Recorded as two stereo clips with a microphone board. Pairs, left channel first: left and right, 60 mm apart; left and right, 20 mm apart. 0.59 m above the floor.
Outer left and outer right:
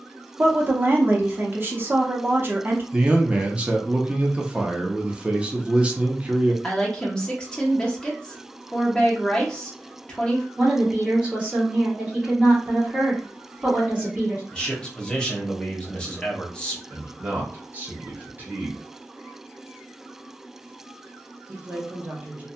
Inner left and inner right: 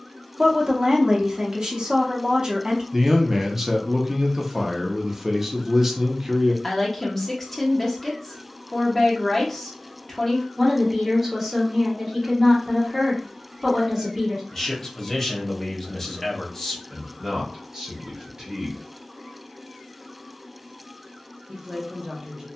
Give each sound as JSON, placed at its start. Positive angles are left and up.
{"t": 0.4, "sound": "a woman speaking", "side_deg": -40, "distance_m": 0.8}
{"t": 2.9, "sound": "a man speaking", "side_deg": -20, "distance_m": 0.6}
{"t": 6.6, "sound": "a woman speaking", "side_deg": 15, "distance_m": 0.9}
{"t": 10.6, "sound": "a woman speaking", "side_deg": -20, "distance_m": 1.4}
{"t": 14.5, "sound": "a man speaking", "side_deg": 20, "distance_m": 1.0}
{"t": 16.9, "sound": "a man speaking", "side_deg": -35, "distance_m": 1.2}
{"t": 21.5, "sound": "a woman speaking", "side_deg": -25, "distance_m": 0.9}